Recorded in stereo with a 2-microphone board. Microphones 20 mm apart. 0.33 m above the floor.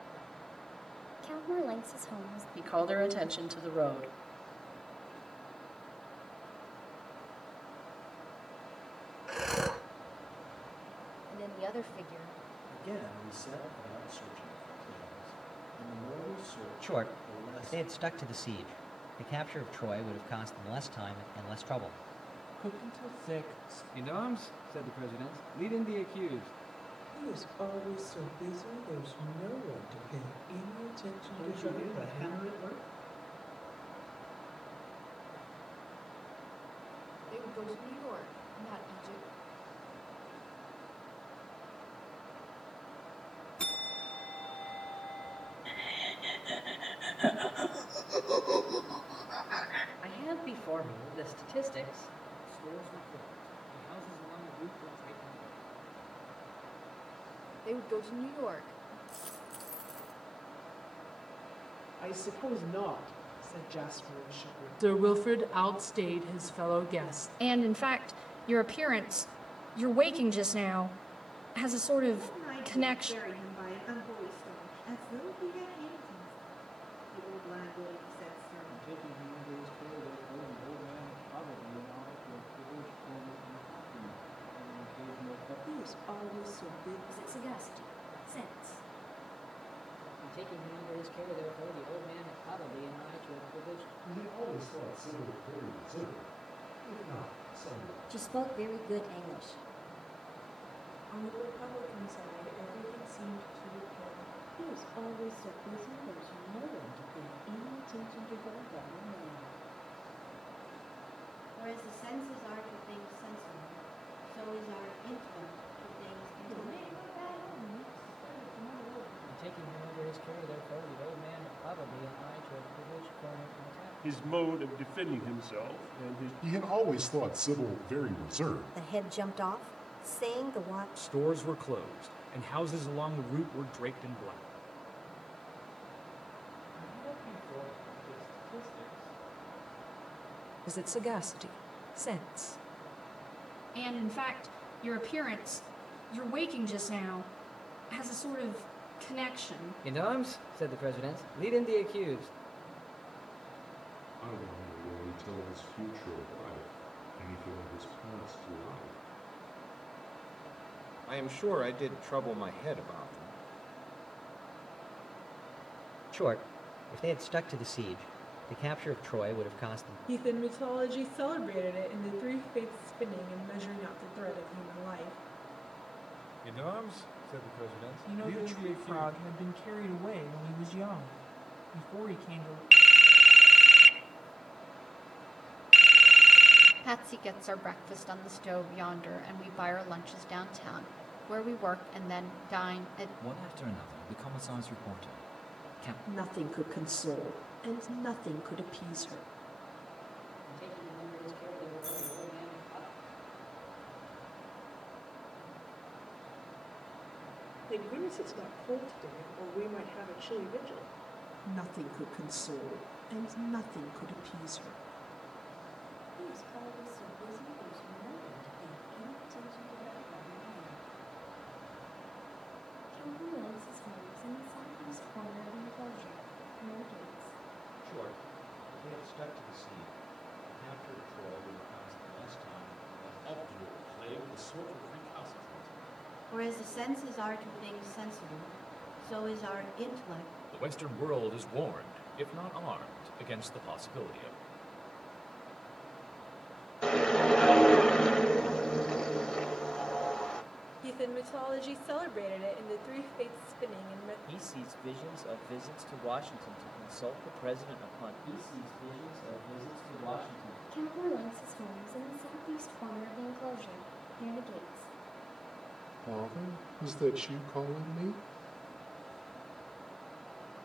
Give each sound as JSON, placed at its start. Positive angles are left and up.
{"t": 1.2, "sound": "a woman speaking", "side_deg": -30, "distance_m": 1.4}
{"t": 2.5, "sound": "a woman speaking", "side_deg": -45, "distance_m": 1.7}
{"t": 9.3, "sound": "breathing", "side_deg": -10, "distance_m": 0.9}
{"t": 11.3, "sound": "a woman speaking", "side_deg": 45, "distance_m": 1.1}
{"t": 12.7, "sound": "a man speaking", "side_deg": 55, "distance_m": 4.5}
{"t": 16.8, "sound": "a man speaking", "side_deg": 25, "distance_m": 1.4}
{"t": 22.6, "sound": "a woman speaking", "side_deg": 30, "distance_m": 1.9}
{"t": 23.9, "sound": "a man speaking", "side_deg": 55, "distance_m": 2.5}
{"t": 27.1, "sound": "a woman speaking", "side_deg": 15, "distance_m": 5.0}
{"t": 31.4, "sound": "a man speaking", "side_deg": 15, "distance_m": 8.0}
{"t": 37.3, "sound": "a woman speaking", "side_deg": 10, "distance_m": 4.0}
{"t": 43.6, "sound": "a bell", "side_deg": 60, "distance_m": 3.0}
{"t": 45.6, "sound": "laughter", "side_deg": 15, "distance_m": 2.0}
{"t": 50.0, "sound": "a man speaking", "side_deg": 50, "distance_m": 5.5}
{"t": 52.5, "sound": "a man speaking", "side_deg": 80, "distance_m": 4.5}
{"t": 57.6, "sound": "a woman speaking", "side_deg": 20, "distance_m": 1.0}
{"t": 59.1, "sound": "a dropped coin", "side_deg": 10, "distance_m": 5.5}
{"t": 62.0, "sound": "a woman speaking", "side_deg": 65, "distance_m": 5.5}
{"t": 64.8, "sound": "a woman speaking", "side_deg": -20, "distance_m": 1.4}
{"t": 67.4, "sound": "a woman speaking", "side_deg": -40, "distance_m": 1.1}
{"t": 72.1, "sound": "a woman speaking", "side_deg": 75, "distance_m": 4.5}
{"t": 78.7, "sound": "a man speaking", "side_deg": 10, "distance_m": 2.5}
{"t": 85.7, "sound": "a woman speaking", "side_deg": 25, "distance_m": 3.0}
{"t": 87.1, "sound": "a woman speaking", "side_deg": 75, "distance_m": 5.5}
{"t": 90.2, "sound": "a man speaking", "side_deg": 70, "distance_m": 5.0}
{"t": 94.0, "sound": "a man speaking", "side_deg": 80, "distance_m": 8.5}
{"t": 98.1, "sound": "a woman speaking", "side_deg": 35, "distance_m": 5.5}
{"t": 101.1, "sound": "a woman speaking", "side_deg": 5, "distance_m": 3.5}
{"t": 104.6, "sound": "a woman speaking", "side_deg": 85, "distance_m": 7.0}
{"t": 111.6, "sound": "a woman speaking", "side_deg": 80, "distance_m": 8.0}
{"t": 116.4, "sound": "a woman speaking", "side_deg": 75, "distance_m": 5.5}
{"t": 119.3, "sound": "a man speaking", "side_deg": 30, "distance_m": 1.5}
{"t": 124.0, "sound": "a man speaking", "side_deg": -45, "distance_m": 1.7}
{"t": 126.4, "sound": "a man speaking", "side_deg": -45, "distance_m": 1.5}
{"t": 128.8, "sound": "a woman speaking", "side_deg": -20, "distance_m": 1.1}
{"t": 131.0, "sound": "a man speaking", "side_deg": 5, "distance_m": 1.0}
{"t": 136.7, "sound": "a man speaking", "side_deg": 65, "distance_m": 7.0}
{"t": 140.7, "sound": "a woman speaking", "side_deg": -20, "distance_m": 1.1}
{"t": 143.8, "sound": "a woman speaking", "side_deg": 40, "distance_m": 3.0}
{"t": 149.8, "sound": "a man speaking", "side_deg": 20, "distance_m": 1.4}
{"t": 154.2, "sound": "a man speaking", "side_deg": 5, "distance_m": 4.5}
{"t": 161.1, "sound": "a man speaking", "side_deg": -25, "distance_m": 1.4}
{"t": 166.1, "sound": "a man speaking", "side_deg": 25, "distance_m": 0.9}
{"t": 170.1, "sound": "a woman speaking", "side_deg": 30, "distance_m": 4.5}
{"t": 176.4, "sound": "a man speaking", "side_deg": -15, "distance_m": 1.4}
{"t": 178.1, "sound": "a woman speaking", "side_deg": -20, "distance_m": 1.5}
{"t": 182.7, "sound": "a phone ringing", "side_deg": -10, "distance_m": 0.5}
{"t": 186.8, "sound": "a woman speaking", "side_deg": 30, "distance_m": 1.2}
{"t": 193.2, "sound": "a man speaking", "side_deg": 35, "distance_m": 2.0}
{"t": 196.1, "sound": "a woman speaking", "side_deg": 55, "distance_m": 3.5}
{"t": 200.4, "sound": "a man speaking", "side_deg": 55, "distance_m": 7.0}
{"t": 201.8, "sound": "a doorbell", "side_deg": 15, "distance_m": 2.5}
{"t": 207.7, "sound": "a woman speaking", "side_deg": 20, "distance_m": 5.5}
{"t": 211.4, "sound": "a woman speaking", "side_deg": 20, "distance_m": 3.0}
{"t": 216.2, "sound": "a woman speaking", "side_deg": 30, "distance_m": 8.0}
{"t": 222.9, "sound": "a woman speaking", "side_deg": 65, "distance_m": 8.5}
{"t": 227.8, "sound": "a man speaking", "side_deg": 65, "distance_m": 9.0}
{"t": 233.2, "sound": "a man speaking", "side_deg": 20, "distance_m": 5.0}
{"t": 236.3, "sound": "a woman speaking", "side_deg": 50, "distance_m": 4.5}
{"t": 240.5, "sound": "a man speaking", "side_deg": 5, "distance_m": 1.3}
{"t": 246.8, "sound": "a whoosh", "side_deg": 45, "distance_m": 1.0}
{"t": 250.8, "sound": "a woman speaking", "side_deg": 15, "distance_m": 1.1}
{"t": 254.3, "sound": "a man speaking", "side_deg": -35, "distance_m": 1.1}
{"t": 258.2, "sound": "a man speaking", "side_deg": 75, "distance_m": 10.0}
{"t": 260.7, "sound": "a woman speaking", "side_deg": 65, "distance_m": 7.5}
{"t": 266.1, "sound": "a man speaking", "side_deg": -35, "distance_m": 1.4}